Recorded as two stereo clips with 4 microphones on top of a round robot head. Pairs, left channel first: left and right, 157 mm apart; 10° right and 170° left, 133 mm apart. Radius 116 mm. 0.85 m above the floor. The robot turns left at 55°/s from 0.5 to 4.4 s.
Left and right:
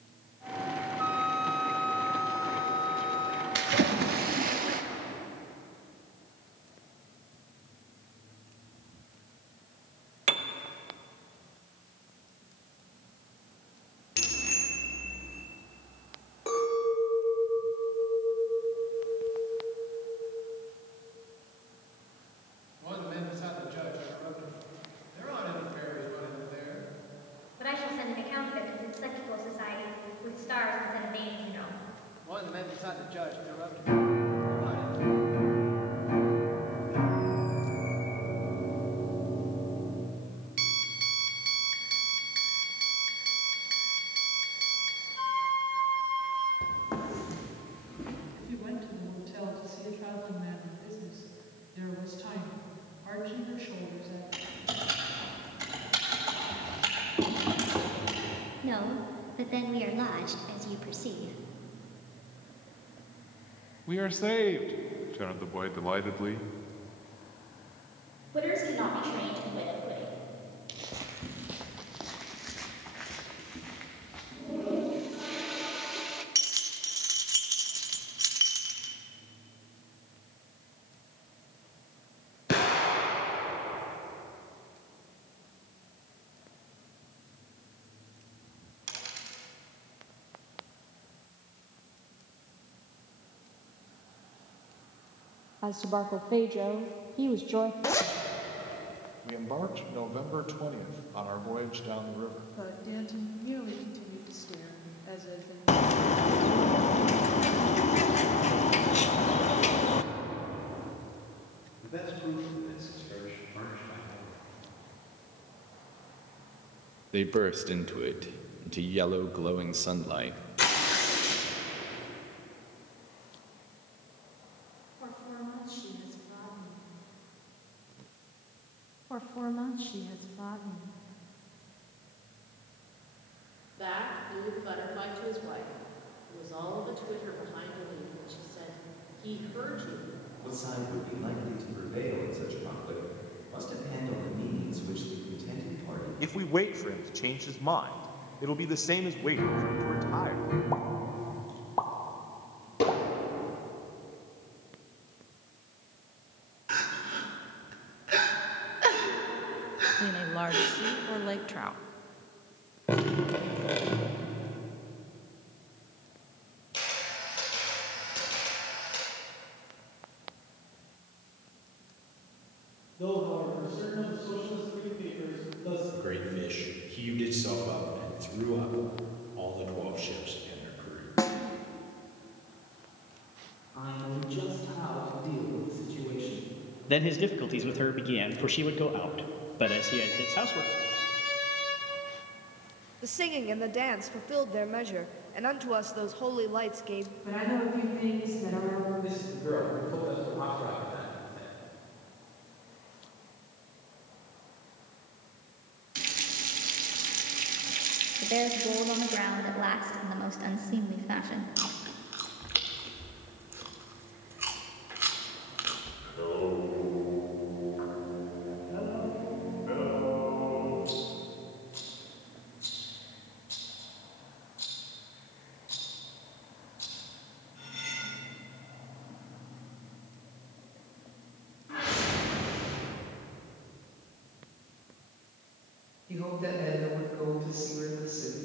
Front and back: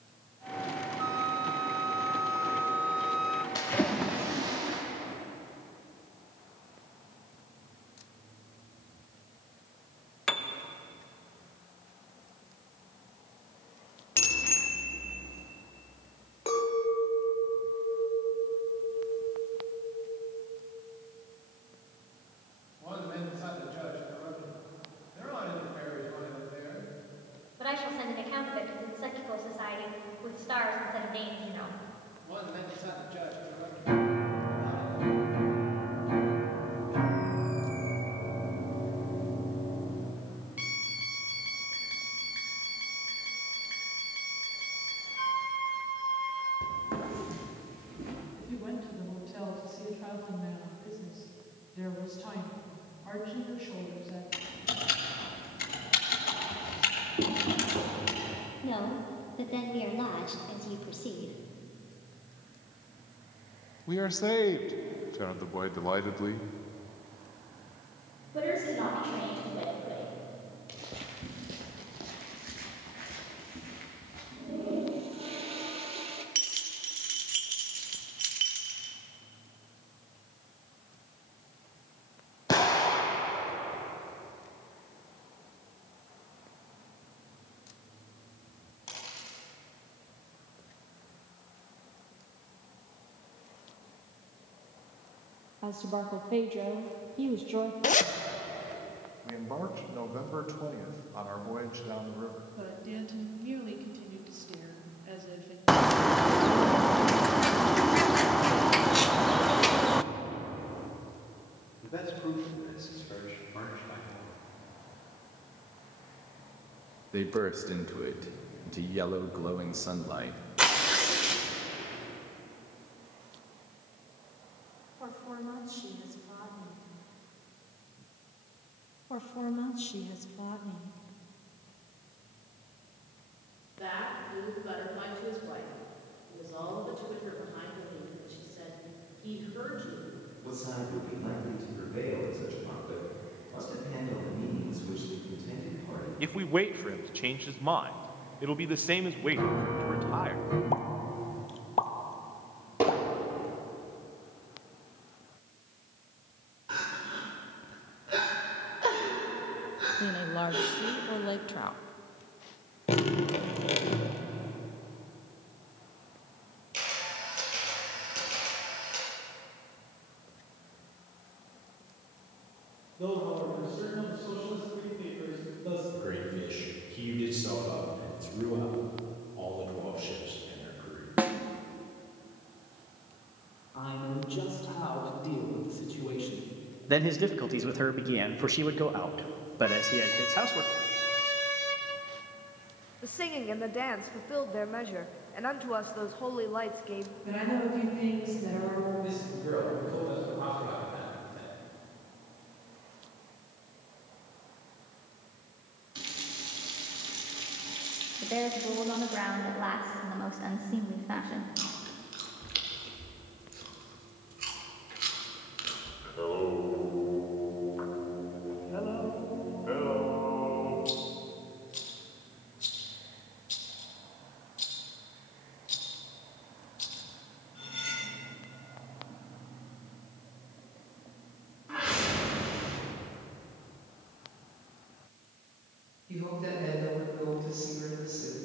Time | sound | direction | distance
1.0 | a flute | 155° right | 0.7 m
3.5 | a splash | 75° right | 1.1 m
10.3 | a piano | 95° right | 0.8 m
14.2 | a bicycle bell | 65° left | 2.5 m
16.5 | a clink | 30° left | 2 m
22.8 | a man speaking | 110° right | 4.5 m
27.6 | a woman speaking | 120° left | 3.5 m
32.2 | a man speaking | 170° right | 2.5 m
33.9 | a piano | 125° left | 4 m
40.6 | an alarm clock | 110° right | 1.9 m
45.1 | a flute | 145° left | 5.5 m
46.6 | footsteps | 150° left | 2.5 m
48.3 | a woman speaking | 105° right | 5.5 m
54.3 | typing on a keyboard | 15° right | 1.7 m
57.2 | knocking | 165° right | 1.7 m
58.6 | a woman speaking | 65° right | 1.3 m
63.9 | a man speaking | 15° left | 0.8 m
68.3 | a woman speaking | 140° right | 3 m
70.7 | footsteps | 115° right | 0.9 m
74.3 | a toilet flushing | 175° right | 1.3 m
76.3 | keys jangling | 160° right | 1.0 m
82.5 | an explosion | 50° left | 2.5 m
88.9 | a dropped coin | 80° right | 2.5 m
95.6 | a woman speaking | 155° right | 0.7 m
97.8 | a zipper | 15° left | 0.8 m
99.2 | a man speaking | 125° right | 1.3 m
102.6 | a woman speaking | 160° left | 1.8 m
105.7 | a bird | 80° left | 0.6 m
111.8 | a man speaking | 45° left | 2.5 m
117.1 | a man speaking | 125° right | 0.7 m
120.6 | tearing paper | 90° left | 3 m
125.0 | a woman speaking | 105° left | 3 m
129.1 | a woman speaking | 10° left | 1.0 m
133.8 | a woman speaking | 145° right | 3.5 m
140.4 | a man speaking | 145° right | 6.5 m
146.2 | a man speaking | 115° left | 0.7 m
149.4 | a piano | 110° left | 3.5 m
150.7 | a pop | 20° left | 0.9 m
152.8 | hammering | 100° left | 6 m
156.7 | crying | 125° right | 1.4 m
160.0 | a woman speaking | 5° left | 0.6 m
162.9 | dripping | 10° left | 0.7 m
166.7 | a camera shutter | 150° left | 7 m
173.0 | a man speaking | 130° left | 4 m
175.9 | a man speaking | 130° right | 3.5 m
181.2 | a snare drum | 115° left | 0.9 m
183.7 | a man speaking | 30° left | 3 m
186.9 | a man speaking | 115° left | 0.9 m
189.6 | a trumpet | 60° left | 1.6 m
193.0 | a woman speaking | 85° right | 0.6 m
197.2 | a woman speaking | 165° left | 7 m
199.0 | a man speaking | 160° left | 4 m
205.9 | a running tap | 125° right | 0.8 m
208.2 | a woman speaking | 110° right | 1.6 m
211.6 | chewing | 165° right | 1.3 m
216.0 | singing | 70° left | 3 m
220.8 | a rattle | 15° left | 1.8 m
227.6 | cutlery clinking | 40° left | 2.5 m
231.7 | a whoosh | 90° left | 5.5 m
236.1 | a woman speaking | 165° right | 4.5 m